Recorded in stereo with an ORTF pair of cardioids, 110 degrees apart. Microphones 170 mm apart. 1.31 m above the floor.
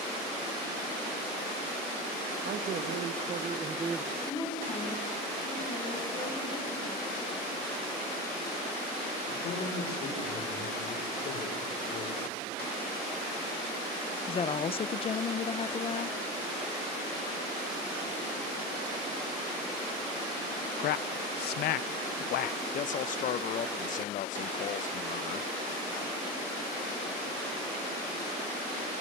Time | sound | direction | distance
2.5 | a man speaking | 60° right | 2 m
4.2 | a woman speaking | 25° left | 9 m
9.3 | a man speaking | 65° left | 5 m
14.3 | a woman speaking | 35° left | 0.7 m
20.8 | a man speaking | 70° left | 0.6 m
22.7 | a man speaking | 50° left | 0.7 m